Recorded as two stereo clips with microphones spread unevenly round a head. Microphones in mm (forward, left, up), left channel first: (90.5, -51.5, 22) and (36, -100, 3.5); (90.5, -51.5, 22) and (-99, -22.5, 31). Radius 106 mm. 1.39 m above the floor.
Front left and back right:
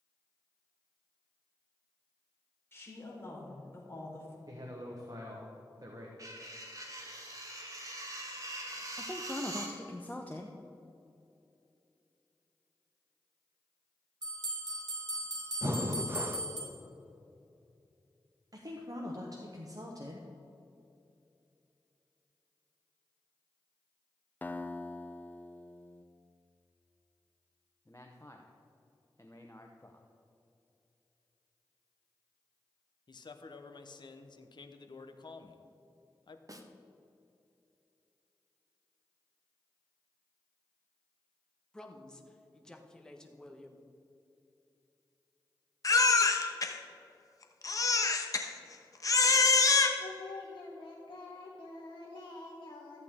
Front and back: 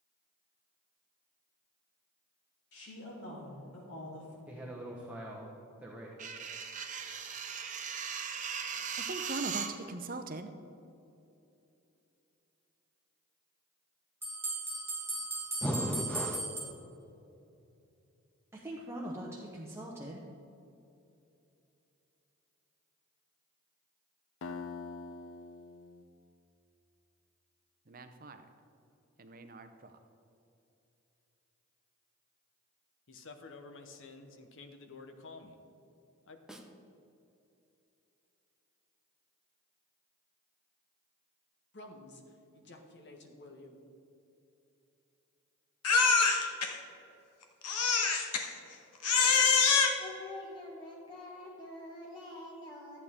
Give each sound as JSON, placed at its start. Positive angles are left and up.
{"t": 2.7, "sound": "a woman speaking", "azimuth_deg": -15, "distance_m": 4.0}
{"t": 4.5, "sound": "a man speaking", "azimuth_deg": -105, "distance_m": 1.4}
{"t": 6.2, "sound": "cutlery clinking", "azimuth_deg": 170, "distance_m": 0.6}
{"t": 9.0, "sound": "a woman speaking", "azimuth_deg": 120, "distance_m": 0.6}
{"t": 14.2, "sound": "a bell", "azimuth_deg": -110, "distance_m": 3.0}
{"t": 15.6, "sound": "breathing", "azimuth_deg": -95, "distance_m": 0.6}
{"t": 18.5, "sound": "a woman speaking", "azimuth_deg": -110, "distance_m": 1.1}
{"t": 24.4, "sound": "a guitar", "azimuth_deg": -25, "distance_m": 0.6}
{"t": 27.9, "sound": "a man speaking", "azimuth_deg": 120, "distance_m": 0.6}
{"t": 33.1, "sound": "a man speaking", "azimuth_deg": 20, "distance_m": 0.9}
{"t": 36.5, "sound": "a snare drum", "azimuth_deg": -100, "distance_m": 1.1}
{"t": 41.7, "sound": "a woman speaking", "azimuth_deg": -40, "distance_m": 1.4}
{"t": 45.8, "sound": "a baby crying", "azimuth_deg": 15, "distance_m": 1.0}
{"t": 50.0, "sound": "singing", "azimuth_deg": 60, "distance_m": 1.5}